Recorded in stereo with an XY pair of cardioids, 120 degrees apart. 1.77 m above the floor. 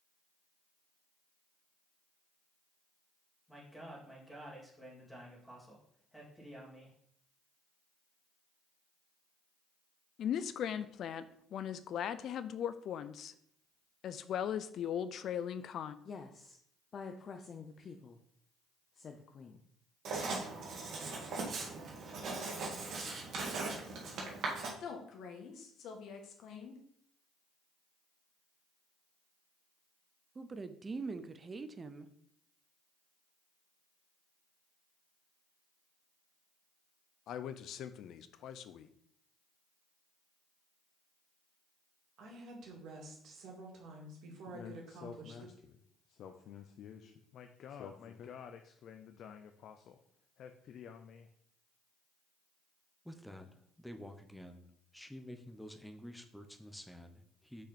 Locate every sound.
3.5 s a man speaking: 5° left, 3 m
10.2 s a woman speaking: 55° left, 0.5 m
16.1 s a woman speaking: 40° left, 0.7 m
20.1 s writing: 55° right, 2.0 m
24.8 s a woman speaking: 65° left, 1.6 m
30.4 s a woman speaking: 25° right, 0.5 m
37.3 s a man speaking: 65° left, 0.6 m
42.2 s a woman speaking: 65° right, 2.5 m
44.5 s a man speaking: 60° left, 0.7 m
47.3 s a man speaking: 55° left, 0.6 m
53.0 s a man speaking: straight ahead, 0.8 m